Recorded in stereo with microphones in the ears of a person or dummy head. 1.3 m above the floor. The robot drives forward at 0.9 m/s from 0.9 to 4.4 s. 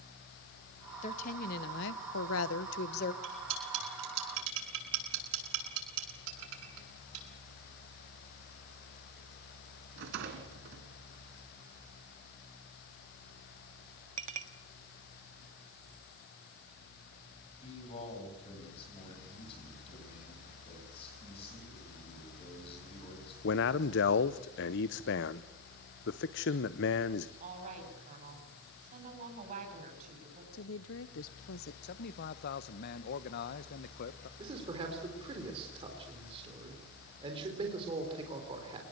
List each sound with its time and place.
1.0 s a woman speaking: 40° left (ahead or behind), 1.5 m; by 3.1 s 50° left (ahead or behind), 1.2 m
3.2 s cutlery clinking: 75° right (ahead or behind), 10 m; by 7.3 s 80° right, 9.5 m
10.0 s a rattle: 60° right (ahead or behind), 3 m
14.2 s a clink: 40° right (ahead or behind), 1.5 m
17.6 s a man speaking: 30° left (ahead or behind), 9 m
23.4 s a man speaking: 65° left (ahead or behind), 0.7 m
27.4 s a woman speaking: 45° right (ahead or behind), 8.5 m
30.5 s a woman speaking: 70° left (ahead or behind), 0.8 m
31.8 s a man speaking: 55° left (ahead or behind), 0.7 m
34.4 s a man speaking: 30° right (ahead or behind), 3.5 m